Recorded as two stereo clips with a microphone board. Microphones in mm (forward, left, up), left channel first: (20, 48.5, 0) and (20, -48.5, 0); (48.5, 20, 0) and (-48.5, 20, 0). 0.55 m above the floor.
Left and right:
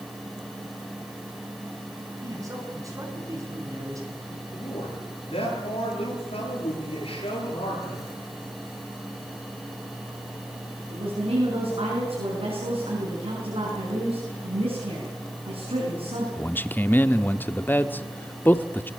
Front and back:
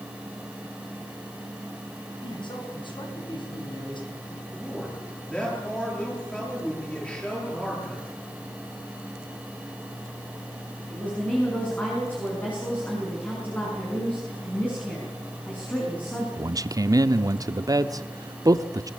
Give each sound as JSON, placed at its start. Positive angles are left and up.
{"t": 2.2, "sound": "a man speaking", "azimuth_deg": -35, "distance_m": 6.5}
{"t": 4.5, "sound": "a man speaking", "azimuth_deg": 75, "distance_m": 10.0}
{"t": 10.9, "sound": "a woman speaking", "azimuth_deg": -75, "distance_m": 6.0}
{"t": 16.4, "sound": "a man speaking", "azimuth_deg": 150, "distance_m": 0.8}